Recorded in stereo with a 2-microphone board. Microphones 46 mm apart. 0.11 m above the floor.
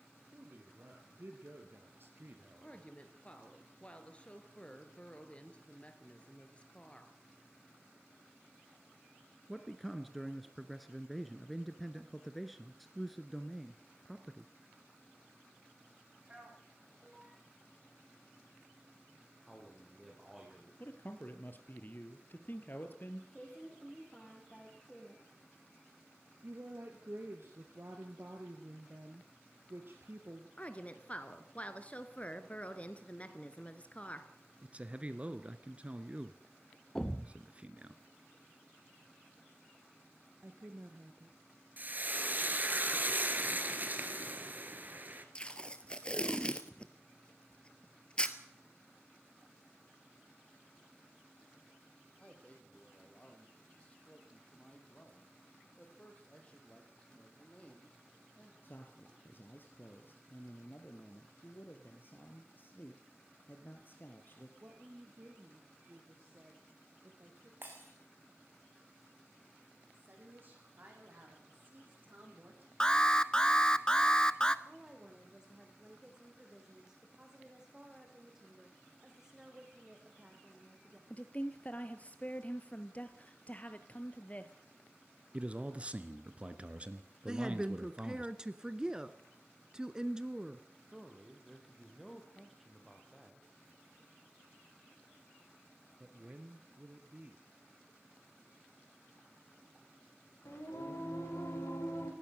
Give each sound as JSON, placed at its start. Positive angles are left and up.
{"t": 0.3, "sound": "a man speaking", "side_deg": -50, "distance_m": 4.0}
{"t": 2.6, "sound": "a woman speaking", "side_deg": 25, "distance_m": 2.5}
{"t": 9.5, "sound": "a man speaking", "side_deg": 0, "distance_m": 1.2}
{"t": 16.3, "sound": "a man speaking", "side_deg": -20, "distance_m": 8.5}
{"t": 19.4, "sound": "a man speaking", "side_deg": 0, "distance_m": 6.5}
{"t": 20.8, "sound": "a man speaking", "side_deg": 40, "distance_m": 2.5}
{"t": 23.3, "sound": "a woman speaking", "side_deg": 10, "distance_m": 7.5}
{"t": 26.4, "sound": "a woman speaking", "side_deg": -50, "distance_m": 2.5}
{"t": 30.6, "sound": "a woman speaking", "side_deg": 30, "distance_m": 1.7}
{"t": 34.6, "sound": "a man speaking", "side_deg": -30, "distance_m": 1.2}
{"t": 37.0, "sound": "a thud", "side_deg": 10, "distance_m": 1.3}
{"t": 40.4, "sound": "a woman speaking", "side_deg": -45, "distance_m": 1.7}
{"t": 41.8, "sound": "frying", "side_deg": -40, "distance_m": 2.0}
{"t": 45.4, "sound": "tape being pulled", "side_deg": 20, "distance_m": 1.4}
{"t": 52.2, "sound": "a man speaking", "side_deg": 25, "distance_m": 5.0}
{"t": 58.6, "sound": "a man speaking", "side_deg": 45, "distance_m": 2.5}
{"t": 64.6, "sound": "a woman speaking", "side_deg": -40, "distance_m": 3.5}
{"t": 67.6, "sound": "breaking glass", "side_deg": -50, "distance_m": 5.0}
{"t": 69.9, "sound": "a woman speaking", "side_deg": -45, "distance_m": 8.0}
{"t": 72.8, "sound": "an alarm", "side_deg": 15, "distance_m": 0.8}
{"t": 74.7, "sound": "a woman speaking", "side_deg": -15, "distance_m": 5.5}
{"t": 81.1, "sound": "a woman speaking", "side_deg": 30, "distance_m": 1.8}
{"t": 85.3, "sound": "a man speaking", "side_deg": -25, "distance_m": 1.4}
{"t": 87.3, "sound": "a woman speaking", "side_deg": -15, "distance_m": 1.1}
{"t": 90.9, "sound": "a man speaking", "side_deg": 0, "distance_m": 3.5}
{"t": 96.0, "sound": "a man speaking", "side_deg": -30, "distance_m": 2.0}
{"t": 100.5, "sound": "singing", "side_deg": 80, "distance_m": 8.0}